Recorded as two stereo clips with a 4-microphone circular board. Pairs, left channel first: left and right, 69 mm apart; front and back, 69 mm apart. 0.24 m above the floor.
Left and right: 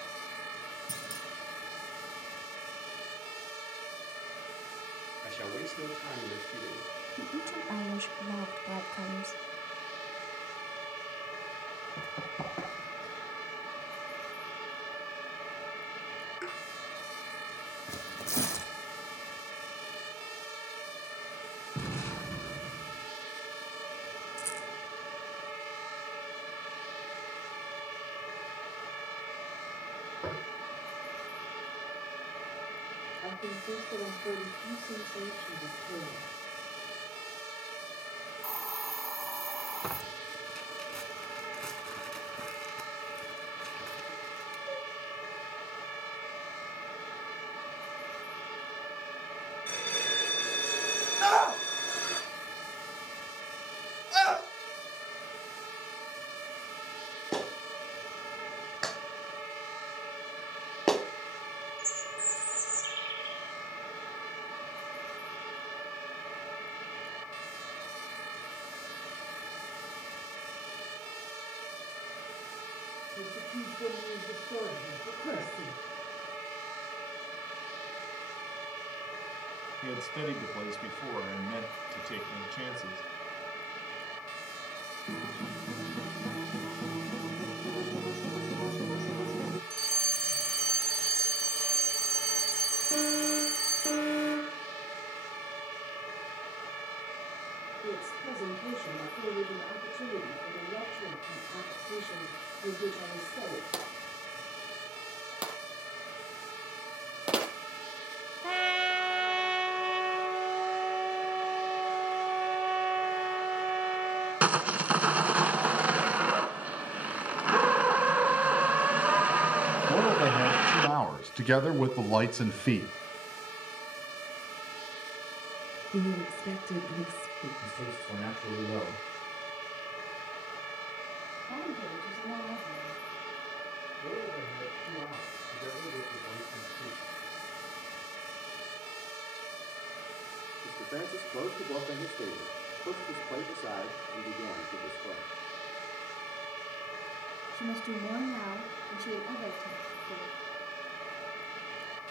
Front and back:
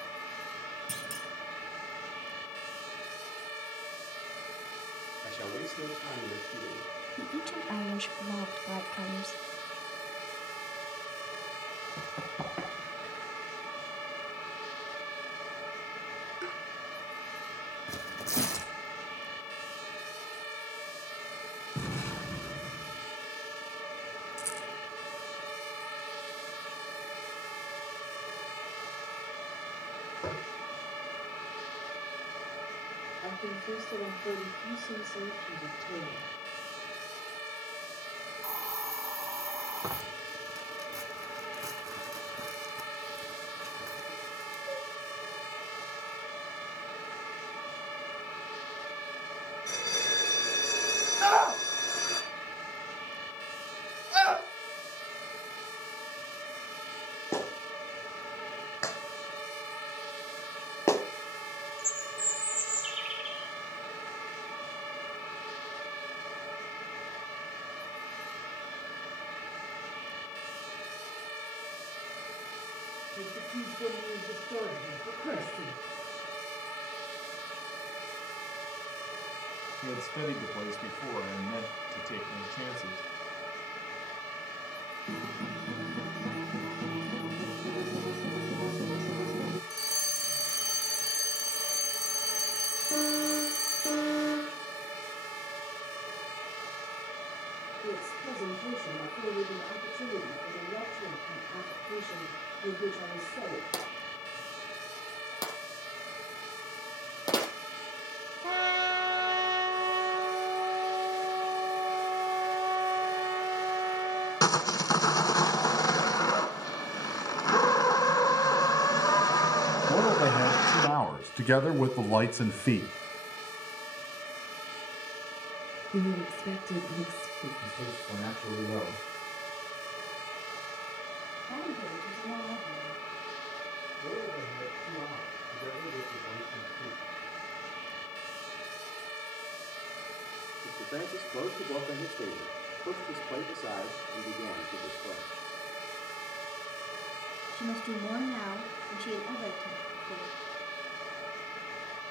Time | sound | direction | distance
0.9 | a clunk | 85° left | 4.5 m
5.2 | a man speaking | 5° left | 5 m
7.2 | a woman speaking | 75° right | 1.4 m
12.0 | running footsteps | 120° left | 5.5 m
16.4 | a thud | straight behind | 9 m
17.9 | tearing paper | 45° left | 2 m
21.8 | an explosion | 45° left | 2 m
24.4 | a rattle | 45° left | 1.2 m
30.2 | tapping | 15° right | 9.5 m
33.2 | a woman speaking | 25° left | 8 m
38.4 | a hiss | straight behind | 1.2 m
39.8 | tearing paper | 170° left | 1.4 m
44.7 | a cowbell | 165° left | 2.5 m
49.7 | a bell | 30° left | 2.5 m
51.2 | a shout | 165° right | 0.9 m
57.3 | a clap | 5° left | 1.0 m
61.8 | a bird | 105° left | 3.5 m
73.2 | a woman speaking | 85° left | 4.5 m
79.8 | a man speaking | 10° right | 2.5 m
85.1 | a guitar | 175° left | 0.9 m
89.7 | a fire alarm | 170° left | 4.5 m
92.9 | an alarm | 25° left | 7 m
97.8 | a woman speaking | 5° right | 7 m
103.7 | a drawer | 15° right | 2 m
108.4 | a trumpet | 165° right | 1.0 m
114.4 | sawing | 20° right | 0.7 m
119.9 | a man speaking | 25° left | 1.2 m
125.9 | a woman speaking | 40° left | 3.5 m
127.6 | a man speaking | 5° left | 6.5 m
131.5 | a woman speaking | 10° right | 9.5 m
134.0 | a man speaking | 10° right | 6.5 m
140.6 | a man speaking | 30° left | 6.5 m
147.5 | a woman speaking | 75° right | 3 m